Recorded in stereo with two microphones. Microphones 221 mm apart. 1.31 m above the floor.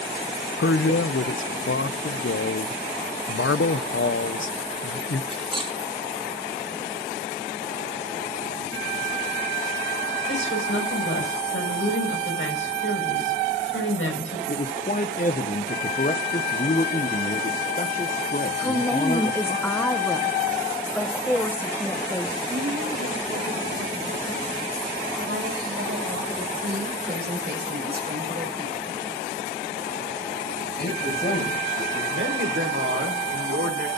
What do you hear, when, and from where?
0.6 s a man speaking: 70° left (ahead or behind), 0.5 m
5.3 s cutlery clinking: 25° right (ahead or behind), 1.3 m
10.3 s a woman speaking: 70° left (ahead or behind), 5.5 m
14.5 s a man speaking: 40° left (ahead or behind), 0.8 m
18.6 s a woman speaking: 10° left (ahead or behind), 1.0 m
22.5 s a woman speaking: 70° right (ahead or behind), 3 m
26.6 s a woman speaking: 50° right (ahead or behind), 4 m
30.8 s a man speaking: 50° left (ahead or behind), 6 m
32.1 s a man speaking: 70° right (ahead or behind), 4.5 m